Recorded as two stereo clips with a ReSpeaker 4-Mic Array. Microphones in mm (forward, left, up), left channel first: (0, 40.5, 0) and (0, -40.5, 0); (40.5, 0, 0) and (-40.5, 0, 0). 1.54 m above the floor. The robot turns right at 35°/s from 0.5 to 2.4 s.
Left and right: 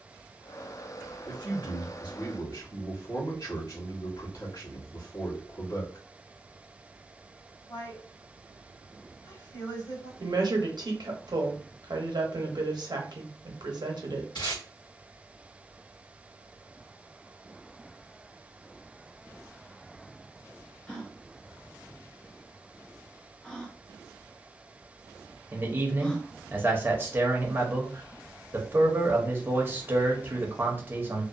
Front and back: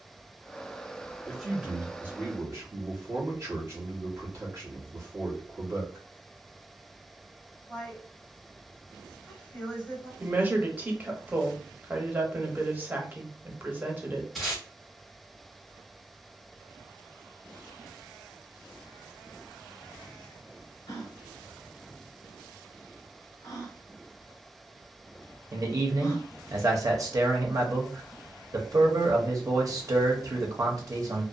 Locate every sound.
1.3 s a man speaking: 85° left, 1.2 m; by 6.0 s 125° left, 1.2 m
7.7 s a woman speaking: 70° left, 1.7 m
10.2 s a woman speaking: 115° right, 0.7 m
14.3 s tape being pulled: 90° left, 1.4 m
20.9 s a gasp: 15° left, 0.7 m
25.5 s a man speaking: 145° right, 0.6 m